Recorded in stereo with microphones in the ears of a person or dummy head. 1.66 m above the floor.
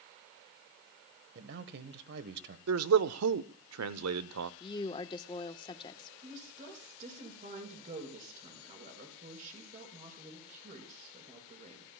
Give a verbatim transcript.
It now came to Spivey's turn. There's little hope, translated Tom. You are disloyal subjects. He was thus disinclined to go this time, however, for she felt not a little curious about the ring.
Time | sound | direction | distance
1.4 | a man speaking | 55° right (ahead or behind) | 1.5 m
2.7 | a man speaking | 90° right | 1.0 m
4.6 | a woman speaking | 30° left (ahead or behind) | 1.3 m
6.2 | a woman speaking | 35° right (ahead or behind) | 6 m